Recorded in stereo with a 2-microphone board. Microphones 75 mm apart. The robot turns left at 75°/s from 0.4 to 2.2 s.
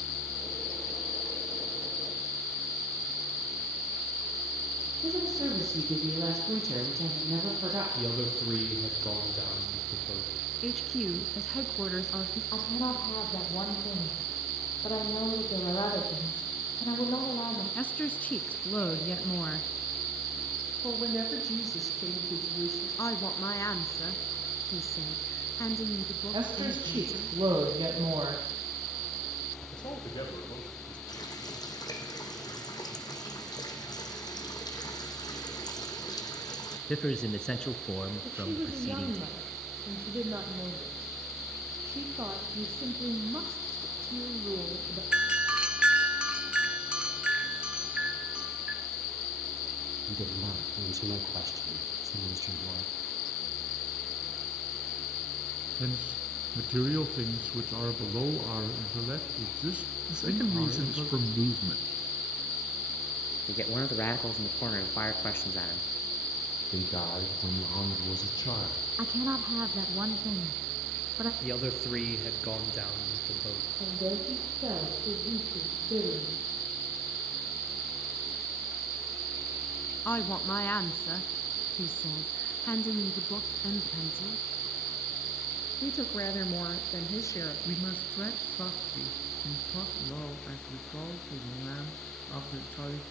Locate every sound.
5.0 s a woman speaking: 40° right (ahead or behind), 7 m
8.0 s a man speaking: 5° right (ahead or behind), 4 m
10.6 s a woman speaking: centre (ahead or behind), 1.7 m
12.5 s a woman speaking: 70° left (ahead or behind), 7 m
17.8 s a woman speaking: 20° left (ahead or behind), 1.2 m
20.8 s a woman speaking: centre (ahead or behind), 6 m
23.0 s a woman speaking: 40° left (ahead or behind), 1.8 m
26.3 s a woman speaking: 80° right, 8.5 m
29.7 s a man speaking: 75° left (ahead or behind), 6.5 m
31.1 s a running tap: 60° left (ahead or behind), 4 m
36.9 s a man speaking: 10° left (ahead or behind), 1.6 m
38.2 s a woman speaking: 30° right (ahead or behind), 5 m
45.1 s a doorbell: 15° right (ahead or behind), 1.7 m
50.1 s a woman speaking: 50° right (ahead or behind), 3 m
55.8 s a man speaking: 15° right (ahead or behind), 1.5 m
60.1 s a man speaking: 10° right (ahead or behind), 1.5 m
63.5 s a man speaking: 30° left (ahead or behind), 1.9 m
66.7 s a man speaking: 60° left (ahead or behind), 4.5 m
69.0 s a woman speaking: 30° right (ahead or behind), 1.6 m
71.4 s a man speaking: 5° left (ahead or behind), 2.5 m
73.8 s a woman speaking: 45° right (ahead or behind), 5.5 m
80.0 s a woman speaking: 25° left (ahead or behind), 1.2 m
85.8 s a woman speaking: 40° left (ahead or behind), 1.9 m
87.7 s a man speaking: 20° left (ahead or behind), 1.9 m